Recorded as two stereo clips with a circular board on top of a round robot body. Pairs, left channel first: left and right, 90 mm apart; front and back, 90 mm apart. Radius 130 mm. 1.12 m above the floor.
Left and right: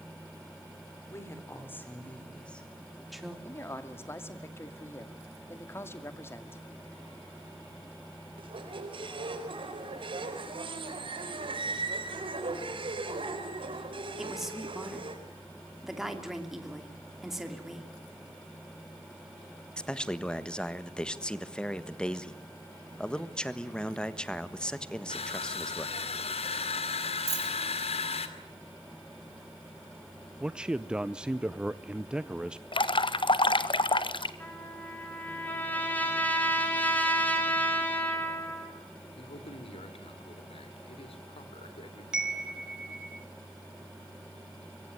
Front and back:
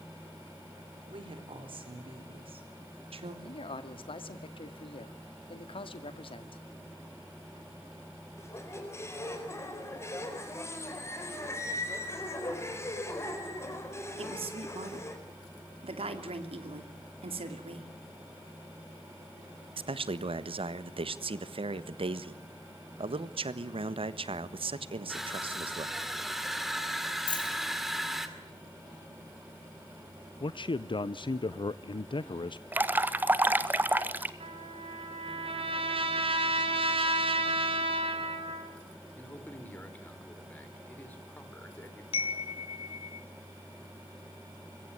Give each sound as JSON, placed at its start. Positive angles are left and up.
{"t": 1.1, "sound": "a woman speaking", "azimuth_deg": 150, "distance_m": 4.5}
{"t": 3.5, "sound": "a man speaking", "azimuth_deg": 25, "distance_m": 2.0}
{"t": 8.4, "sound": "a squeak", "azimuth_deg": -60, "distance_m": 4.5}
{"t": 14.2, "sound": "a woman speaking", "azimuth_deg": -175, "distance_m": 3.0}
{"t": 19.8, "sound": "a man speaking", "azimuth_deg": 170, "distance_m": 1.5}
{"t": 25.1, "sound": "crushing", "azimuth_deg": 95, "distance_m": 2.0}
{"t": 27.3, "sound": "a dropped coin", "azimuth_deg": -35, "distance_m": 5.5}
{"t": 30.4, "sound": "a man speaking", "azimuth_deg": -10, "distance_m": 0.7}
{"t": 32.7, "sound": "dripping", "azimuth_deg": 110, "distance_m": 1.6}
{"t": 34.4, "sound": "a trumpet", "azimuth_deg": 165, "distance_m": 5.0}
{"t": 39.2, "sound": "a man speaking", "azimuth_deg": 75, "distance_m": 3.5}
{"t": 42.1, "sound": "a chime", "azimuth_deg": -10, "distance_m": 1.1}